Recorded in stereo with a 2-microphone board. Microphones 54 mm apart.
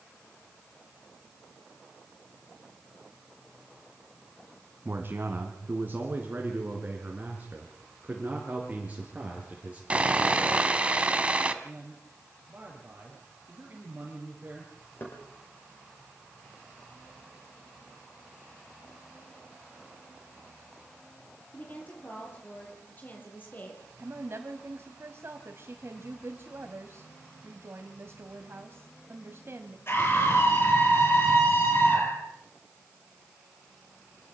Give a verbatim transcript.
Morgiana, who was always ready to obey her master, could not help being surprised at his And, by the by, is there any money in the affair? He began to crawl toward the chance of escape. Emma never thinks of herself if she can do good to others, rejoined Mister Woodhouse, understanding.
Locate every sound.
4.8 s a man speaking: 40° right (ahead or behind), 2.5 m; by 9.8 s 20° right (ahead or behind), 5.5 m
9.9 s sawing: 20° right (ahead or behind), 1.9 m
11.6 s a man speaking: 30° right (ahead or behind), 6 m
15.0 s knocking: 40° left (ahead or behind), 7 m
21.5 s a woman speaking: 40° left (ahead or behind), 9 m
24.0 s a woman speaking: 50° right (ahead or behind), 2.0 m
29.9 s a scream: 50° left (ahead or behind), 9 m